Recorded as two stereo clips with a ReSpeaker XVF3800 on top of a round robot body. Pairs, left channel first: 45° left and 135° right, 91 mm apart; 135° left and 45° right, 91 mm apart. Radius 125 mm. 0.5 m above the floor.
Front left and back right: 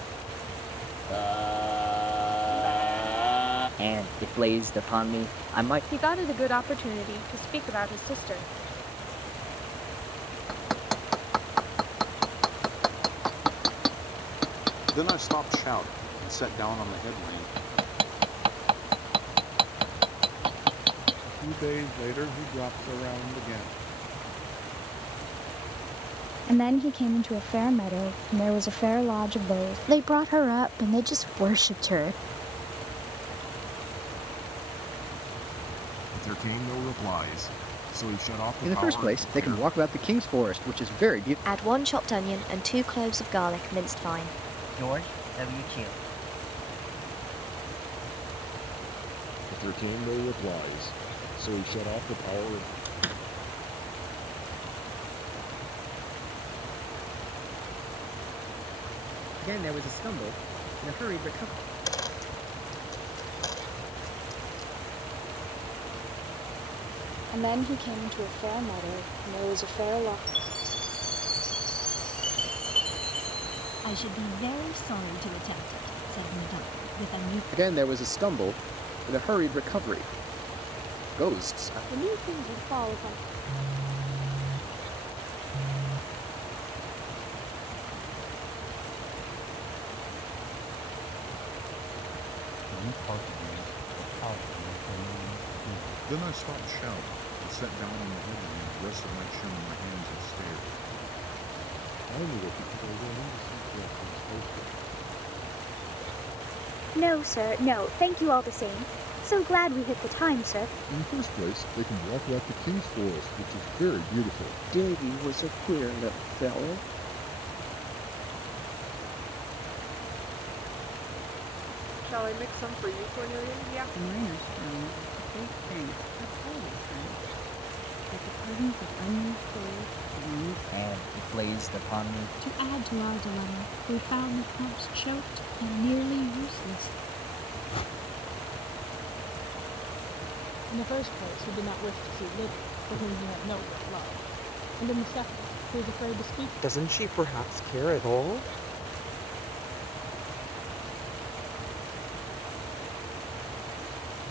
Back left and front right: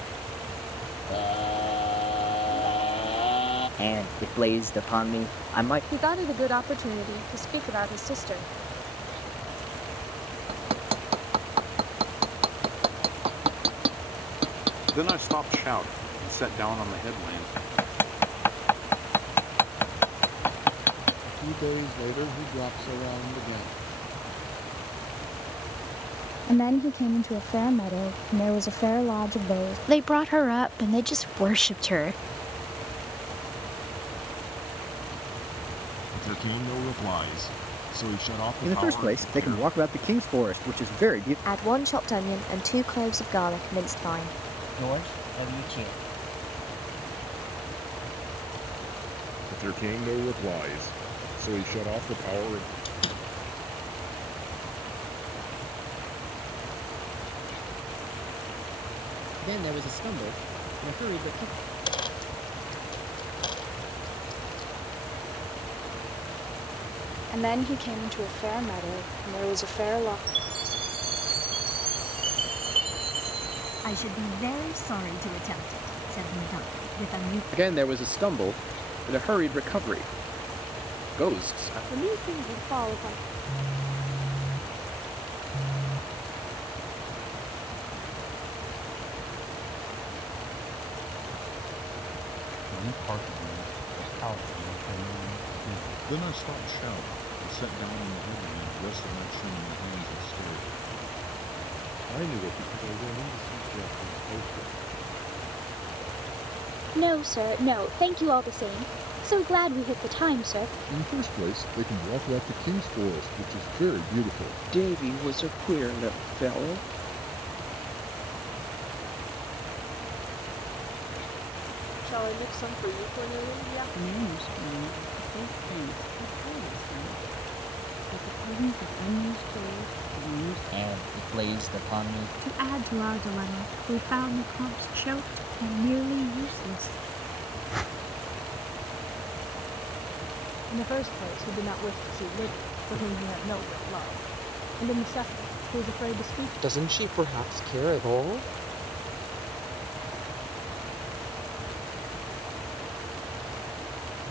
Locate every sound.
1.1 s a scream: 120° left
3.8 s a man speaking: straight behind
5.9 s a woman speaking: 20° right
10.5 s hammering: 40° right
14.9 s a man speaking: 15° left
17.6 s hammering: 155° right
21.2 s a man speaking: 110° left
26.5 s a woman speaking: 150° left
29.9 s a woman speaking: 140° right
36.1 s a man speaking: 100° left
38.6 s a man speaking: 70° right
41.5 s a woman speaking: 130° left
44.8 s a man speaking: 120° left
49.5 s a man speaking: 20° left
52.9 s a door slam: 155° left
59.4 s a man speaking: 65° right
61.6 s a dropped coin: 95° left
67.3 s a woman speaking: 135° right
70.3 s a chime: 35° right
73.8 s a woman speaking: 70° left
77.5 s a man speaking: 115° right
81.9 s a woman speaking: 110° right
83.3 s a phone buzzing: 145° right
92.7 s a man speaking: 70° left
96.1 s a man speaking: 175° left
102.1 s a man speaking: 55° left
107.0 s a woman speaking: 15° right
110.9 s a man speaking: straight ahead
114.7 s a woman speaking: 60° left
122.0 s a woman speaking: 160° left
124.0 s a woman speaking: 115° left
130.7 s a man speaking: 10° right
132.4 s a woman speaking: 20° left
137.7 s a whoosh: 45° left
140.7 s a woman speaking: 80° left
146.6 s a woman speaking: 15° right